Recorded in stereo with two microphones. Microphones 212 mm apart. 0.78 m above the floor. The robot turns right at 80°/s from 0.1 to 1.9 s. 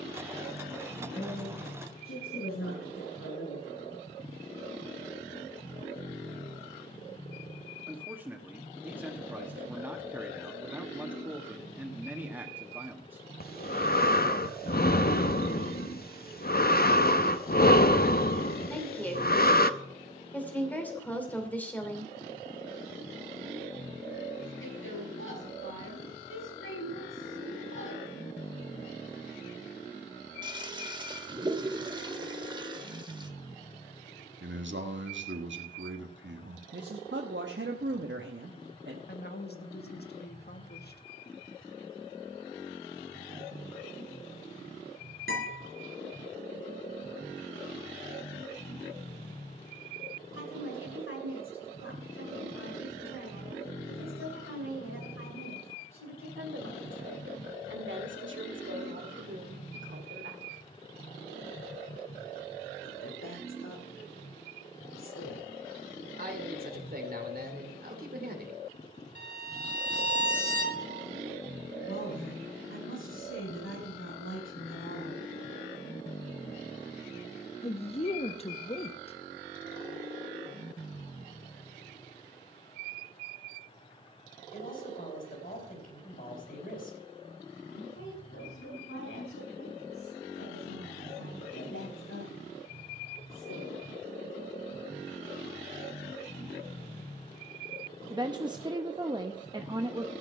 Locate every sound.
1.1 s a woman speaking: 30° left, 7.5 m; by 4.0 s 90° left, 7.5 m
7.9 s a man speaking: 10° right (ahead or behind), 1.3 m
13.4 s breathing: 45° left (ahead or behind), 0.7 m
18.7 s a woman speaking: 10° left (ahead or behind), 2.5 m
24.6 s a woman speaking: 70° left (ahead or behind), 7 m
30.4 s a toilet flushing: 20° right (ahead or behind), 1.0 m
34.4 s a man speaking: 60° right (ahead or behind), 1.5 m
36.7 s a man speaking: 60° right (ahead or behind), 1.1 m
39.1 s a woman speaking: 50° left (ahead or behind), 1.3 m
45.3 s a guitar: 70° left (ahead or behind), 6 m
50.3 s a woman speaking: 80° left, 8.5 m
56.4 s a woman speaking: 65° right (ahead or behind), 1.9 m
62.9 s a woman speaking: 75° left (ahead or behind), 3 m
66.2 s a man speaking: 45° right (ahead or behind), 2.5 m
69.2 s a violin: 65° left (ahead or behind), 2 m
71.8 s a woman speaking: 75° left (ahead or behind), 6.5 m
77.6 s a woman speaking: 30° left (ahead or behind), 0.6 m
84.5 s a man speaking: 45° left (ahead or behind), 5 m
87.7 s a woman speaking: 80° left, 7 m
91.4 s a woman speaking: 85° left, 8 m
98.1 s a woman speaking: 20° right (ahead or behind), 0.8 m